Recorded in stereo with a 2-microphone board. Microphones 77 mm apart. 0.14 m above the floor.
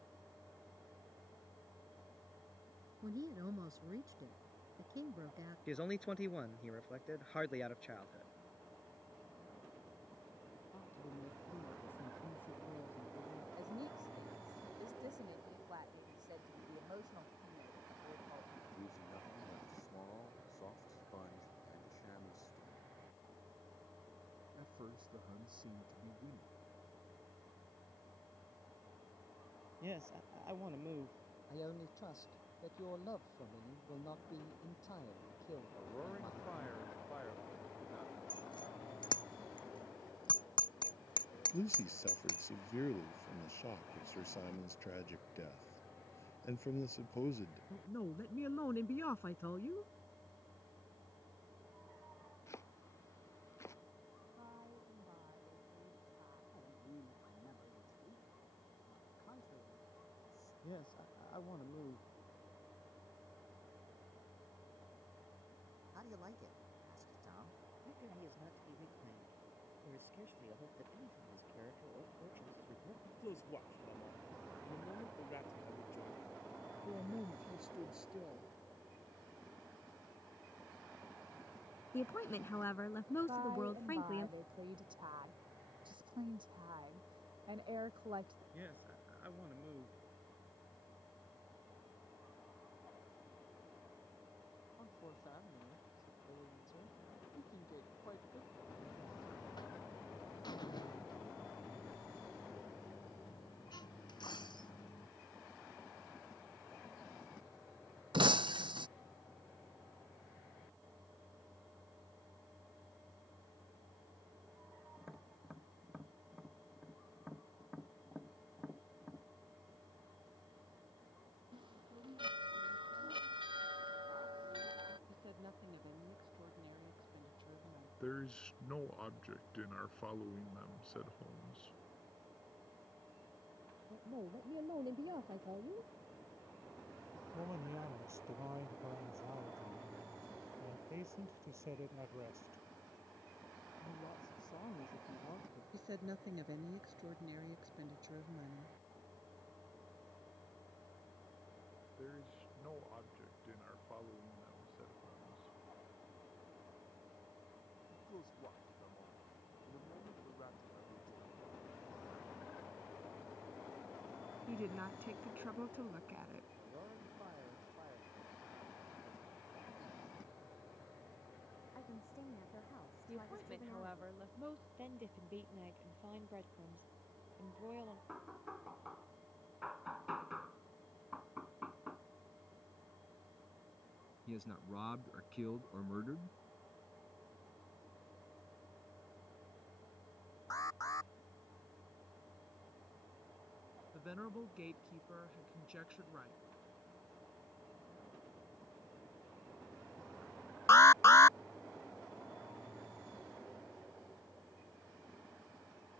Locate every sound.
3.0 s a woman speaking: 45° right (ahead or behind)
5.7 s a man speaking: 10° left (ahead or behind)
10.7 s a woman speaking: 25° left (ahead or behind)
13.6 s a woman speaking: 55° right (ahead or behind)
18.8 s a man speaking: 45° left (ahead or behind)
24.6 s a man speaking: 80° right
29.8 s a man speaking: 35° right (ahead or behind)
31.5 s a man speaking: 40° left (ahead or behind)
35.7 s a man speaking: 10° left (ahead or behind)
38.3 s a bicycle bell: 70° left (ahead or behind)
41.5 s a man speaking: 35° left (ahead or behind)
47.7 s a woman speaking: 30° left (ahead or behind)
52.5 s chopping: 35° left (ahead or behind)
54.4 s a woman speaking: 55° right (ahead or behind)
56.5 s a man speaking: 45° left (ahead or behind)
60.6 s a man speaking: 80° left
65.9 s a man speaking: 40° right (ahead or behind)
67.8 s a man speaking: 25° right (ahead or behind)
73.0 s a man speaking: 35° left (ahead or behind)
76.8 s a woman speaking: 10° right (ahead or behind)
81.9 s a woman speaking: 30° left (ahead or behind)
83.3 s a woman speaking: 80° right
88.5 s a man speaking: 25° right (ahead or behind)
94.8 s a woman speaking: 45° left (ahead or behind)
98.7 s a buzzer: 60° left (ahead or behind)
104.1 s a dropped coin: 65° left (ahead or behind)
108.1 s breaking glass: 85° right
115.0 s tapping: 5° right (ahead or behind)
121.5 s a chime: 80° right
125.1 s a woman speaking: 85° right
128.0 s a man speaking: 10° left (ahead or behind)
133.9 s a woman speaking: 65° right (ahead or behind)
137.3 s a man speaking: 35° right (ahead or behind)
143.8 s a woman speaking: 60° left (ahead or behind)
145.7 s a woman speaking: 55° right (ahead or behind)
152.0 s a man speaking: 5° right (ahead or behind)
157.9 s a man speaking: 70° left (ahead or behind)
164.5 s a woman speaking: 25° right (ahead or behind)
166.6 s a man speaking: 55° right (ahead or behind)
171.8 s a woman speaking: 35° left (ahead or behind)
173.1 s a woman speaking: 15° right (ahead or behind)
174.8 s a woman speaking: 20° right (ahead or behind)
178.1 s knocking: 5° right (ahead or behind)
184.3 s a man speaking: centre (ahead or behind)
190.5 s an alarm: 45° left (ahead or behind)
193.9 s a woman speaking: 10° right (ahead or behind)
200.7 s an alarm: 35° left (ahead or behind)